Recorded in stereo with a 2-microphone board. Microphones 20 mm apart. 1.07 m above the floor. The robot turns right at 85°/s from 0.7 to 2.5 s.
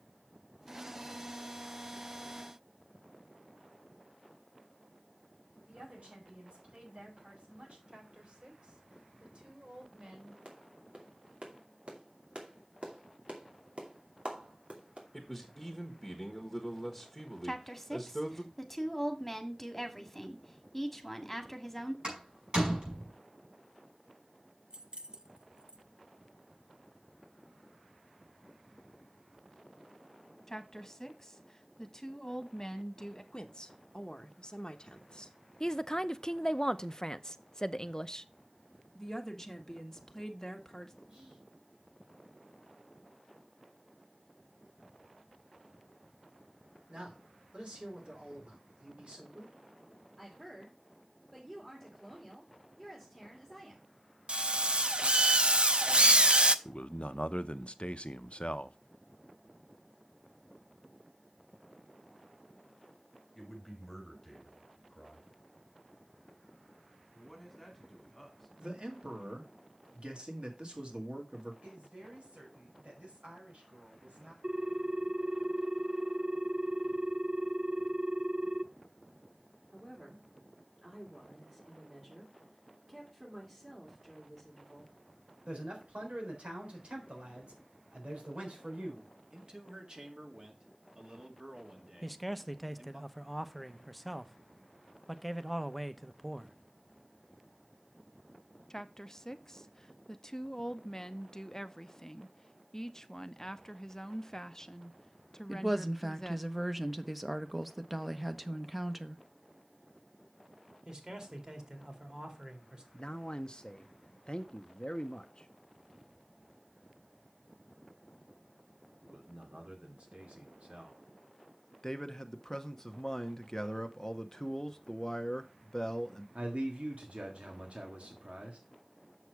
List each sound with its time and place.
5.6 s a woman speaking: 85° right, 6 m
7.9 s a woman speaking: 50° right (ahead or behind), 3.5 m
10.4 s a clap: 80° right, 2.5 m
15.1 s a man speaking: centre (ahead or behind), 1.6 m
17.4 s a woman speaking: centre (ahead or behind), 1.9 m
22.0 s a door slam: 60° right (ahead or behind), 5.5 m
24.7 s keys jangling: 50° right (ahead or behind), 0.7 m
30.5 s a woman speaking: 15° left (ahead or behind), 1.5 m
33.3 s a woman speaking: 35° left (ahead or behind), 0.8 m
35.6 s a woman speaking: 25° left (ahead or behind), 0.5 m
39.0 s a woman speaking: 20° left (ahead or behind), 1.3 m
41.1 s whispering: 55° right (ahead or behind), 5.5 m
46.9 s a man speaking: 60° right (ahead or behind), 4 m
50.2 s a woman speaking: 20° right (ahead or behind), 2.5 m
54.3 s a drill: 50° right (ahead or behind), 0.5 m
56.6 s a man speaking: 65° left (ahead or behind), 0.6 m
63.4 s a man speaking: 10° right (ahead or behind), 2.5 m
67.2 s a man speaking: centre (ahead or behind), 2 m
68.6 s a man speaking: 45° right (ahead or behind), 2.0 m
71.6 s a woman speaking: 85° right, 5 m
74.4 s a ringtone: 35° right (ahead or behind), 0.7 m
79.7 s a woman speaking: 20° right (ahead or behind), 2.5 m
85.5 s a man speaking: 85° right, 3.5 m
89.3 s a man speaking: 45° right (ahead or behind), 2.0 m
92.0 s a man speaking: 5° right (ahead or behind), 0.7 m
98.7 s a woman speaking: 20° left (ahead or behind), 0.6 m
105.5 s a woman speaking: 10° right (ahead or behind), 0.8 m
110.8 s a man speaking: 35° right (ahead or behind), 2 m
112.9 s a man speaking: 35° left (ahead or behind), 0.6 m
119.0 s a man speaking: 85° right, 2.5 m
121.8 s a man speaking: 20° left (ahead or behind), 0.9 m
126.3 s a man speaking: 80° right, 1.6 m